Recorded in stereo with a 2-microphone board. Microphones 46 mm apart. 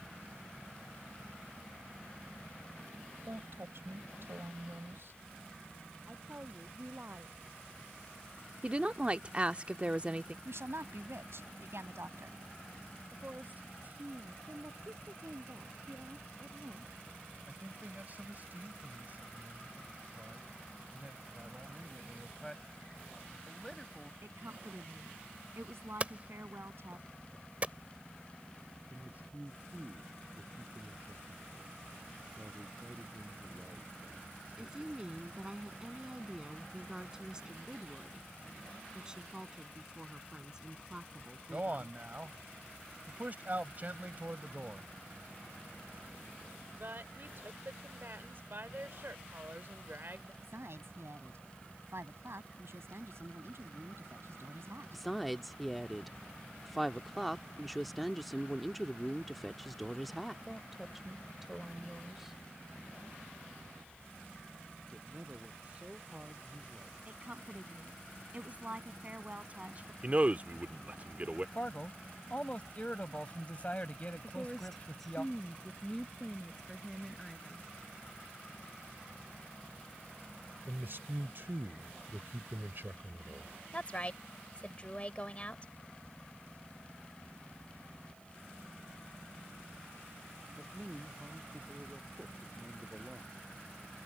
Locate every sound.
3.2 s a woman speaking: 65° right (ahead or behind)
6.1 s a woman speaking: 45° right (ahead or behind)
8.6 s a woman speaking: 25° right (ahead or behind)
10.4 s a woman speaking: 65° right (ahead or behind)
13.1 s a woman speaking: 40° right (ahead or behind)
14.5 s a woman speaking: 65° right (ahead or behind)
17.5 s a man speaking: 40° right (ahead or behind)
22.4 s a man speaking: 5° left (ahead or behind)
24.2 s a woman speaking: 65° right (ahead or behind)
26.0 s hammering: 35° right (ahead or behind)
28.9 s a man speaking: 40° right (ahead or behind)
34.6 s a woman speaking: 20° right (ahead or behind)
41.5 s a man speaking: 40° right (ahead or behind)
46.7 s a woman speaking: 55° right (ahead or behind)
50.4 s a woman speaking: 70° right (ahead or behind)
54.9 s a woman speaking: centre (ahead or behind)
60.5 s a woman speaking: 5° right (ahead or behind)
64.9 s a man speaking: 30° right (ahead or behind)
67.1 s a woman speaking: 35° right (ahead or behind)
70.0 s a man speaking: 35° right (ahead or behind)
71.5 s a man speaking: 30° left (ahead or behind)
74.2 s a woman speaking: 5° left (ahead or behind)
80.7 s a man speaking: 55° right (ahead or behind)
83.7 s a woman speaking: 30° left (ahead or behind)
90.6 s a man speaking: 20° right (ahead or behind)